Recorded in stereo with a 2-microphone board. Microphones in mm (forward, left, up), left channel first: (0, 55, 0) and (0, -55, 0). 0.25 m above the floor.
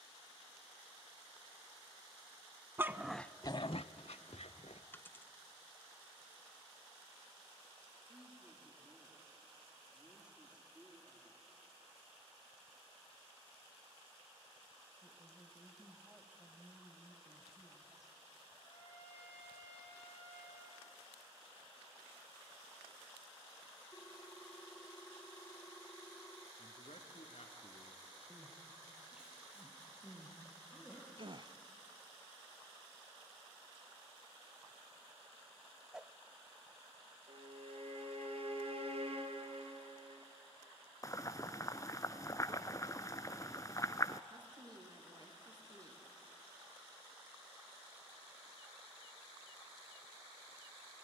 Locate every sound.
2.8 s a dog barking: 20° right (ahead or behind), 0.8 m; by 4.8 s 70° left (ahead or behind), 1.5 m
4.9 s a dropped coin: 20° left (ahead or behind), 1.1 m
8.1 s a woman speaking: 10° right (ahead or behind), 5.5 m
15.0 s a woman speaking: 5° right (ahead or behind), 1.6 m
18.6 s a trumpet: 65° left (ahead or behind), 8.5 m
23.9 s a ringtone: 25° left (ahead or behind), 1.2 m
26.6 s a man speaking: 70° left (ahead or behind), 3 m
28.3 s crying: 10° right (ahead or behind), 5.5 m
31.2 s a gasp: 50° right (ahead or behind), 0.7 m
35.9 s a whoosh: 5° right (ahead or behind), 0.5 m
37.3 s a violin: 60° right (ahead or behind), 3.5 m
41.0 s boiling: 30° left (ahead or behind), 0.7 m
44.3 s a woman speaking: 40° right (ahead or behind), 4 m